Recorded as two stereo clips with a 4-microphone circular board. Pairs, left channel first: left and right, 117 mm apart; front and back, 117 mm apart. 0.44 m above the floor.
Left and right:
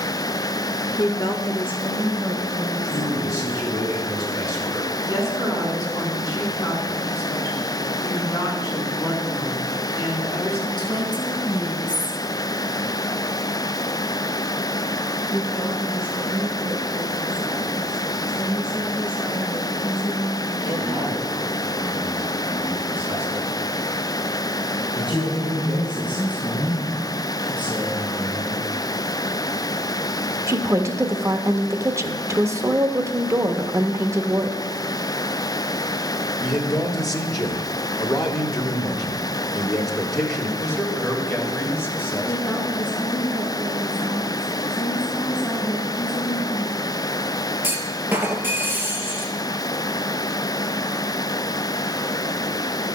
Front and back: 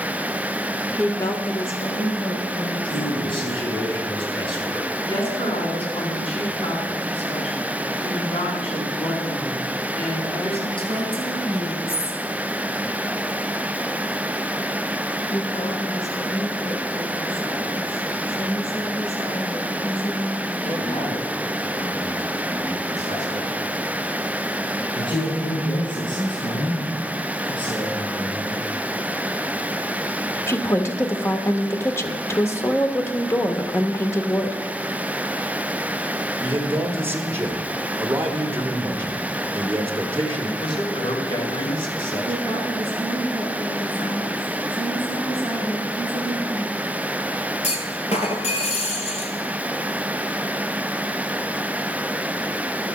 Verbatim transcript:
He felt that his second word was he would beseech you with most desperate. Desperado was one of the chief doctrine discussion in the doctrine of blood and others twenty minutes. He felt that his second word Did you ever get since morning? She pointed to the far end of the kitchen, to a soiled-looking door of unpainted wood. He had gone to see Jane, arriving during luncheon, in the expectation of Mister Herb Gallery's success.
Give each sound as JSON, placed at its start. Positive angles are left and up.
{"t": 1.0, "sound": "a woman speaking", "azimuth_deg": 80, "distance_m": 0.9}
{"t": 2.8, "sound": "a man speaking", "azimuth_deg": 35, "distance_m": 3.0}
{"t": 5.0, "sound": "a woman speaking", "azimuth_deg": 30, "distance_m": 4.0}
{"t": 10.8, "sound": "a woman speaking", "azimuth_deg": 40, "distance_m": 5.0}
{"t": 15.3, "sound": "a woman speaking", "azimuth_deg": 15, "distance_m": 5.5}
{"t": 20.6, "sound": "a man speaking", "azimuth_deg": -15, "distance_m": 5.0}
{"t": 24.9, "sound": "a man speaking", "azimuth_deg": 45, "distance_m": 4.0}
{"t": 30.5, "sound": "a woman speaking", "azimuth_deg": -45, "distance_m": 0.8}
{"t": 36.4, "sound": "a man speaking", "azimuth_deg": 120, "distance_m": 1.3}
{"t": 40.6, "sound": "a man speaking", "azimuth_deg": 25, "distance_m": 1.8}
{"t": 42.3, "sound": "a woman speaking", "azimuth_deg": 15, "distance_m": 4.0}
{"t": 47.6, "sound": "a clunk", "azimuth_deg": -20, "distance_m": 1.6}